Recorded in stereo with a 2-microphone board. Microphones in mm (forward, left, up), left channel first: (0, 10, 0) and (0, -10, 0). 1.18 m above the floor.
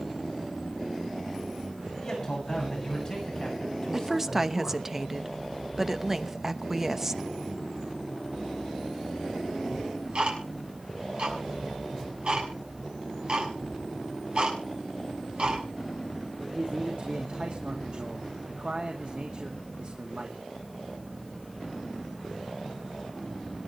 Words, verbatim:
At first I hesitated, but at length acquiesced. He is needed to be enticed nor controlled. The cry of his nature is for light.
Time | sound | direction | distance
2.0 | a man speaking | 20° left (ahead or behind) | 7 m
3.9 | a woman speaking | 20° right (ahead or behind) | 1.0 m
9.7 | ticking | 65° right (ahead or behind) | 7 m
16.5 | a man speaking | 60° right (ahead or behind) | 2.5 m